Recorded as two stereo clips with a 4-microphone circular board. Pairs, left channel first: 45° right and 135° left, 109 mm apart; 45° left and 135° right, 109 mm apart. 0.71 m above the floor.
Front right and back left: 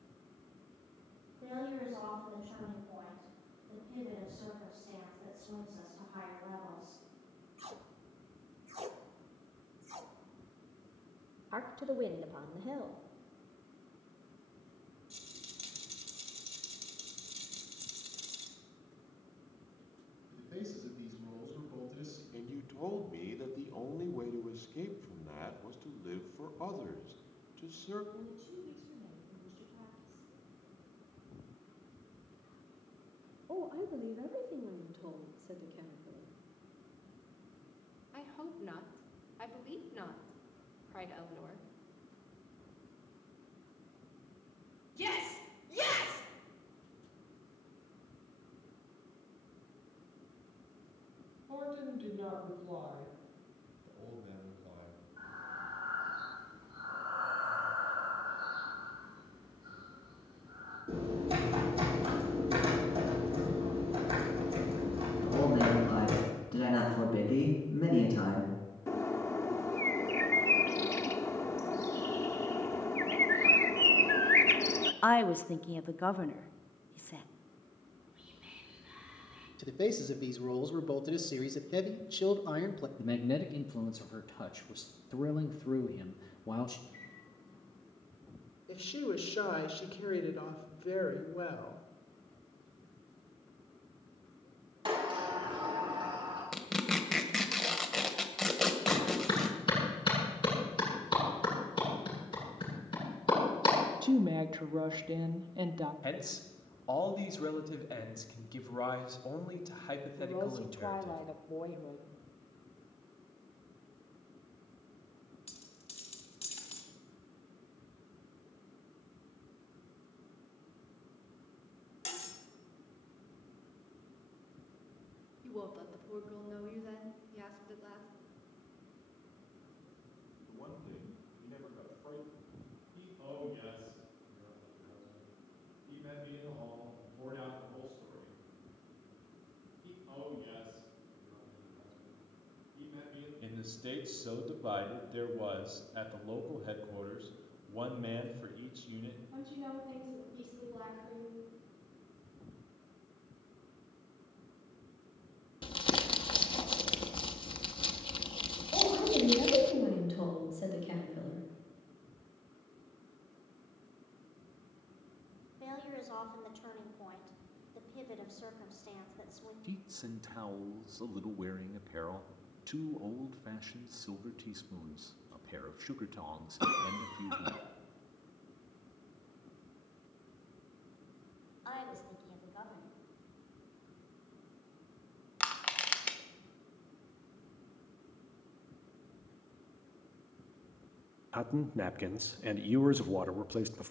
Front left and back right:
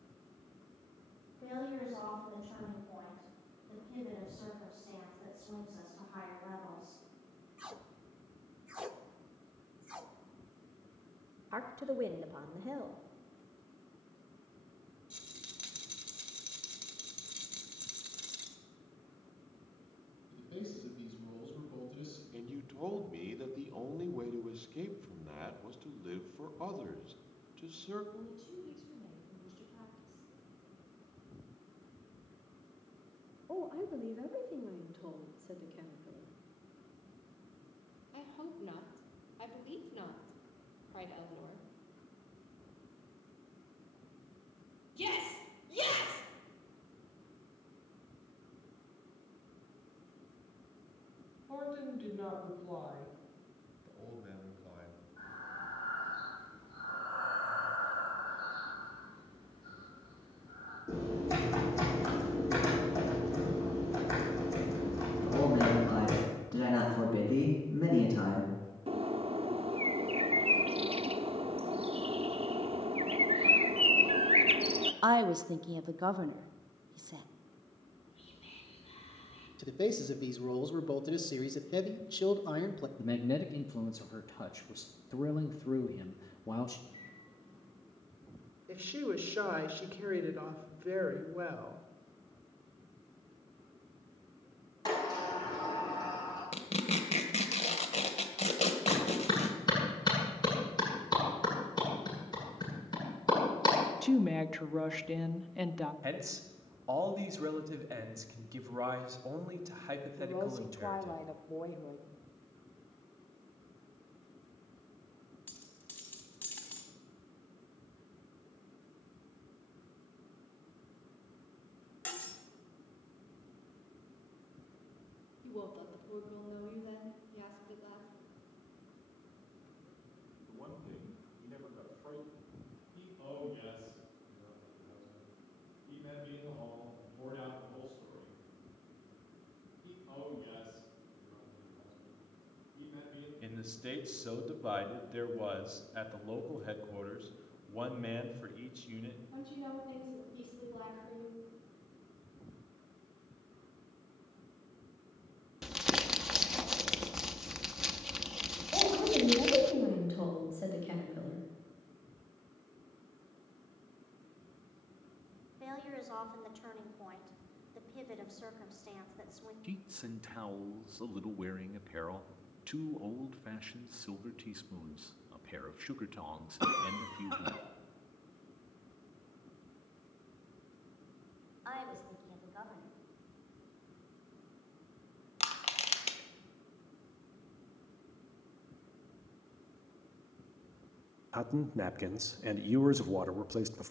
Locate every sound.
1.4 s a woman speaking: 100° left, 4.5 m; by 7.0 s 110° left, 8.5 m
7.6 s tape being pulled: 145° left, 1.0 m
11.5 s a woman speaking: 170° left, 1.0 m
15.1 s a rattle: 145° left, 1.5 m
20.3 s a man speaking: 75° left, 4.5 m
22.3 s a man speaking: 60° right, 1.2 m
28.1 s a woman speaking: 130° left, 8.5 m
33.5 s a woman speaking: 130° left, 1.2 m
38.1 s a woman speaking: 30° left, 1.8 m
45.0 s a shout: 15° left, 3 m
51.5 s a woman speaking: 125° left, 6.5 m
53.9 s a man speaking: 135° left, 4 m
55.2 s breathing: 85° left, 7 m
60.9 s typing on a keyboard: 105° left, 8 m
65.2 s a man speaking: 10° right, 7.5 m
68.9 s a bird: 110° right, 0.6 m
75.0 s a woman speaking: 110° right, 0.6 m
77.8 s whispering: 55° left, 3.5 m
79.6 s a man speaking: straight ahead, 1.1 m
83.0 s a man speaking: 5° right, 0.8 m
86.9 s a microwave: 20° left, 3 m
88.7 s a woman speaking: 65° right, 1.5 m
94.8 s a sliding door: 95° left, 6.5 m
96.5 s tearing paper: 40° left, 1.5 m
98.9 s a clap: 5° right, 7.5 m
104.0 s a woman speaking: 135° left, 0.9 m
106.0 s a man speaking: 80° right, 1.4 m
110.2 s a woman speaking: 10° right, 1.4 m
115.5 s a dropped coin: 25° right, 2.0 m
122.0 s cutlery clinking: 30° right, 1.7 m
125.4 s a woman speaking: 45° left, 1.6 m
130.5 s a man speaking: 30° right, 2.5 m
132.9 s a man speaking: 90° left, 6 m
139.8 s a man speaking: 95° left, 5.5 m
143.4 s a man speaking: 145° left, 1.8 m
149.3 s a woman speaking: 85° left, 7 m
155.6 s crumpling: 50° right, 0.8 m
158.7 s a woman speaking: 25° right, 3.5 m
165.6 s a woman speaking: 45° right, 2 m
169.6 s a man speaking: 150° left, 0.6 m
176.6 s a cough: 175° left, 1.3 m
181.7 s a woman speaking: 65° right, 2.5 m
185.4 s crushing: 30° left, 1.0 m
191.3 s a man speaking: 170° right, 0.5 m